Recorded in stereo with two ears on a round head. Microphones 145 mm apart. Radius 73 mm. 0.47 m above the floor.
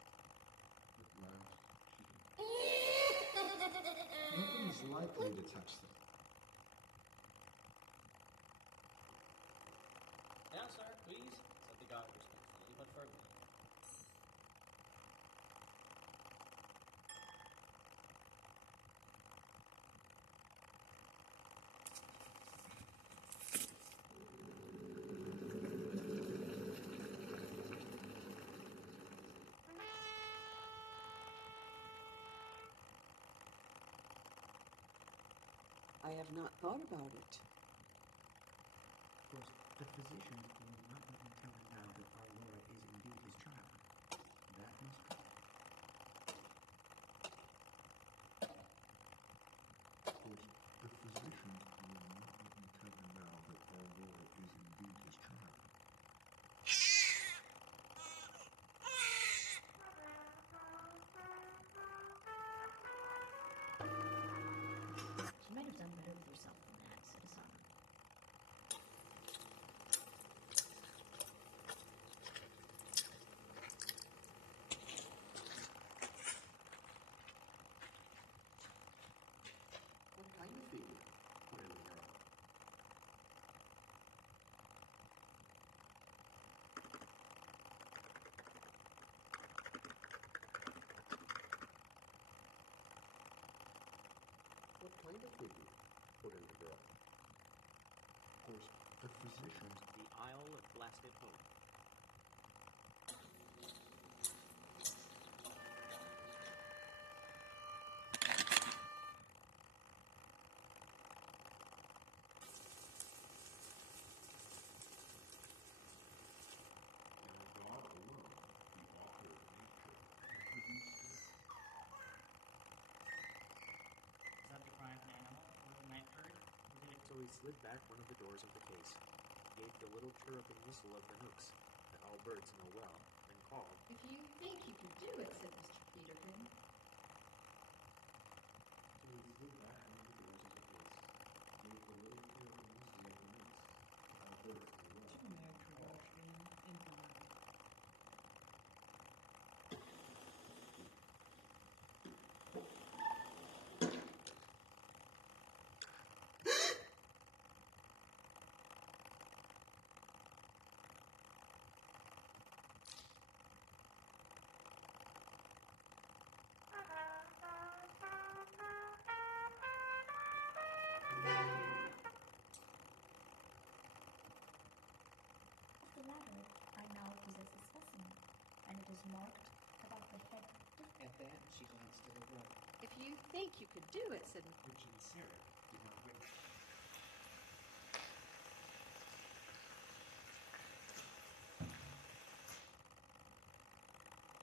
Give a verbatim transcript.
At last, she can. Nobody's likely to touch them. Now, sir, please, said the guard respectfully but firmly. I have not thought about it. Of course, the physician will not let me tell him now that our Laura is indeed his child. That must be. Of course, the physician will not let me tell him now that our Laura is indeed his child. You might have done better with yourself than that, said Asana. What kind of figure? Put in the girl. What kind of figure? Put in the girl. Of course, the physician. The Isle of Blasted Hope. So he slid back one of the doors of the case, gave the little chirruping whistle of the Nooks that all birds know well, and called. If you think you can do it, said Mister Peterkin. So he slid back one of the doors of the case, gave the little chirruping whistle of the Nooks that all birds know well. Too natural, infinite. The latter I now possess a specimen, and it is marked about the head. At that, she glanced at her brother. If you think you could do it, said Which in Sarah did not wait.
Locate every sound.
1.0 s a man speaking: 80° left, 5 m; by 2.3 s 75° left (ahead or behind), 5 m
2.4 s laughter: 25° right (ahead or behind), 0.7 m
4.3 s a man speaking: 30° left (ahead or behind), 4 m
10.5 s a man speaking: 30° left (ahead or behind), 2.5 m
13.8 s cutlery clinking: 55° left (ahead or behind), 4 m
17.1 s a clink: 40° right (ahead or behind), 1.0 m
21.9 s tearing paper: 70° right (ahead or behind), 2.5 m
24.1 s boiling: 5° right (ahead or behind), 1.7 m
29.7 s a trumpet: 20° right (ahead or behind), 1.4 m
36.0 s a woman speaking: 30° right (ahead or behind), 0.9 m
39.3 s a man speaking: 15° left (ahead or behind), 5 m
44.1 s an alarm: 20° left (ahead or behind), 3 m
50.2 s a man speaking: 40° left (ahead or behind), 3 m
56.7 s a baby crying: 50° right (ahead or behind), 0.8 m
59.8 s a trumpet: 70° left (ahead or behind), 8.5 m
63.8 s a toilet flushing: centre (ahead or behind), 0.6 m
65.4 s a man speaking: 60° right (ahead or behind), 2.5 m
68.7 s chewing: 60° left (ahead or behind), 0.8 m
74.7 s footsteps: 25° left (ahead or behind), 0.7 m; by 79.8 s 45° left (ahead or behind), 6 m
80.2 s a man speaking: 20° right (ahead or behind), 3.5 m
86.8 s typing on a keyboard: 20° left (ahead or behind), 0.9 m
94.8 s a man speaking: 30° left (ahead or behind), 1.7 m
98.4 s a man speaking: 35° left (ahead or behind), 2.5 m
99.9 s a man speaking: 20° right (ahead or behind), 0.7 m
103.1 s chewing: 45° left (ahead or behind), 6 m
105.5 s a flute: 20° right (ahead or behind), 2.5 m
108.1 s a pop: 75° right (ahead or behind), 1.5 m
112.4 s frying: 20° right (ahead or behind), 1.1 m
117.2 s a man speaking: 65° left (ahead or behind), 4.5 m
120.2 s singing: 35° left (ahead or behind), 5.5 m
124.4 s a man speaking: 10° right (ahead or behind), 5 m
127.0 s a man speaking: 25° left (ahead or behind), 1.2 m
133.9 s a woman speaking: 30° left (ahead or behind), 8 m
139.0 s a man speaking: 65° left (ahead or behind), 8.5 m
145.1 s a woman speaking: 55° left (ahead or behind), 4.5 m
149.7 s a drawer: 40° left (ahead or behind), 4.5 m
156.4 s a gasp: centre (ahead or behind), 1.3 m
162.8 s a crack: 80° left, 7 m
166.7 s a trumpet: 20° right (ahead or behind), 2 m
171.1 s a car horn: 75° left (ahead or behind), 6 m
172.5 s cutlery clinking: 50° left (ahead or behind), 4.5 m
175.8 s a woman speaking: 25° left (ahead or behind), 3.5 m
181.0 s a man speaking: 15° left (ahead or behind), 8 m
182.8 s a woman speaking: 15° right (ahead or behind), 1.1 m
184.6 s a man speaking: 50° left (ahead or behind), 5 m
186.2 s frying: 85° left, 9 m
191.6 s a cupboard door: 75° right (ahead or behind), 1.0 m